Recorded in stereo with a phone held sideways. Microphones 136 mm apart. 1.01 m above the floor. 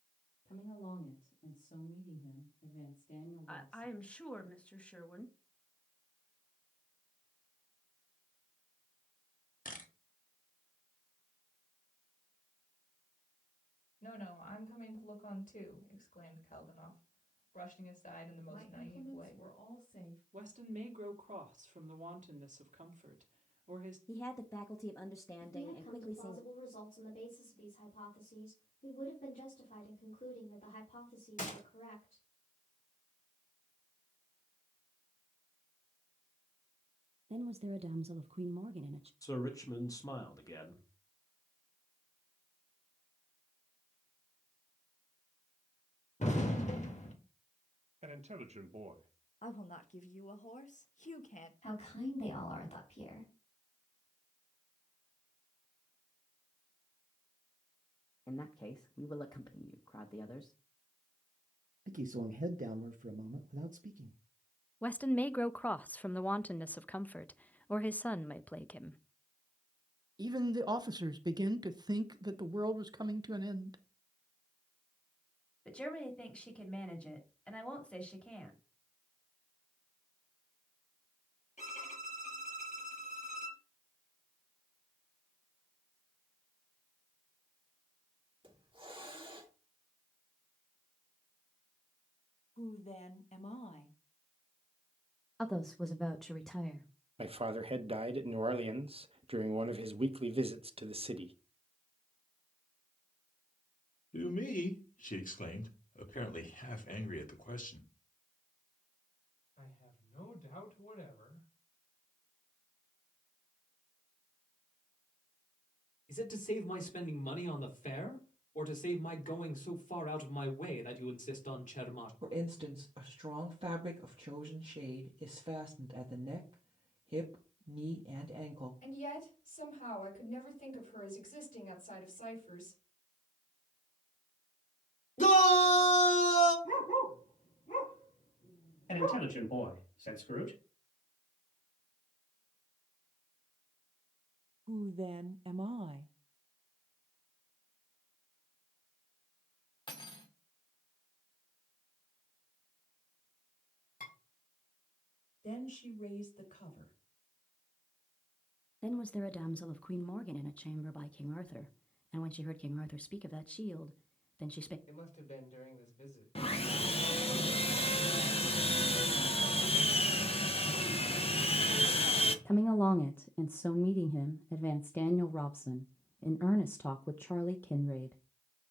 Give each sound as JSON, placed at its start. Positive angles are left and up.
{"t": 0.5, "sound": "a woman speaking", "side_deg": 70, "distance_m": 1.9}
{"t": 3.5, "sound": "a woman speaking", "side_deg": 10, "distance_m": 1.3}
{"t": 9.7, "sound": "a camera shutter", "side_deg": 85, "distance_m": 1.5}
{"t": 14.0, "sound": "a woman speaking", "side_deg": 80, "distance_m": 4.0}
{"t": 18.5, "sound": "a woman speaking", "side_deg": 85, "distance_m": 4.0}
{"t": 20.3, "sound": "a woman speaking", "side_deg": -65, "distance_m": 2.0}
{"t": 24.1, "sound": "a woman speaking", "side_deg": 20, "distance_m": 0.9}
{"t": 25.4, "sound": "a woman speaking", "side_deg": 80, "distance_m": 3.5}
{"t": 31.4, "sound": "a gunshot", "side_deg": 70, "distance_m": 3.0}
{"t": 37.3, "sound": "a woman speaking", "side_deg": -50, "distance_m": 0.6}
{"t": 39.2, "sound": "a man speaking", "side_deg": 25, "distance_m": 1.6}
{"t": 46.2, "sound": "an explosion", "side_deg": 60, "distance_m": 1.6}
{"t": 48.0, "sound": "a man speaking", "side_deg": -55, "distance_m": 1.1}
{"t": 49.4, "sound": "a woman speaking", "side_deg": 65, "distance_m": 1.1}
{"t": 51.6, "sound": "a woman speaking", "side_deg": 55, "distance_m": 2.5}
{"t": 58.3, "sound": "a man speaking", "side_deg": 30, "distance_m": 0.9}
{"t": 61.9, "sound": "a man speaking", "side_deg": -80, "distance_m": 0.9}
{"t": 64.8, "sound": "a woman speaking", "side_deg": 10, "distance_m": 0.5}
{"t": 70.2, "sound": "a man speaking", "side_deg": -30, "distance_m": 0.7}
{"t": 75.7, "sound": "a woman speaking", "side_deg": 10, "distance_m": 2.5}
{"t": 81.6, "sound": "a violin", "side_deg": 65, "distance_m": 4.0}
{"t": 88.4, "sound": "a hiss", "side_deg": -40, "distance_m": 2.5}
{"t": 92.6, "sound": "a woman speaking", "side_deg": 55, "distance_m": 1.5}
{"t": 95.4, "sound": "a woman speaking", "side_deg": 5, "distance_m": 0.8}
{"t": 97.2, "sound": "a man speaking", "side_deg": -45, "distance_m": 0.9}
{"t": 104.1, "sound": "a man speaking", "side_deg": 80, "distance_m": 2.0}
{"t": 109.6, "sound": "a man speaking", "side_deg": 85, "distance_m": 5.0}
{"t": 116.1, "sound": "a man speaking", "side_deg": 70, "distance_m": 3.0}
{"t": 122.2, "sound": "a woman speaking", "side_deg": -40, "distance_m": 1.7}
{"t": 128.8, "sound": "a woman speaking", "side_deg": 80, "distance_m": 5.5}
{"t": 135.2, "sound": "a shout", "side_deg": 70, "distance_m": 3.5}
{"t": 136.7, "sound": "a dog barking", "side_deg": 75, "distance_m": 5.5}
{"t": 138.9, "sound": "a man speaking", "side_deg": 90, "distance_m": 5.0}
{"t": 144.7, "sound": "a woman speaking", "side_deg": -45, "distance_m": 0.5}
{"t": 149.9, "sound": "cutlery clinking", "side_deg": 40, "distance_m": 1.7}
{"t": 154.0, "sound": "dishes clattering", "side_deg": 90, "distance_m": 3.5}
{"t": 155.4, "sound": "a woman speaking", "side_deg": 70, "distance_m": 4.0}
{"t": 158.8, "sound": "a woman speaking", "side_deg": 10, "distance_m": 0.9}
{"t": 164.9, "sound": "a man speaking", "side_deg": 65, "distance_m": 3.5}
{"t": 166.3, "sound": "sawing", "side_deg": 45, "distance_m": 1.0}
{"t": 172.4, "sound": "a woman speaking", "side_deg": 15, "distance_m": 0.6}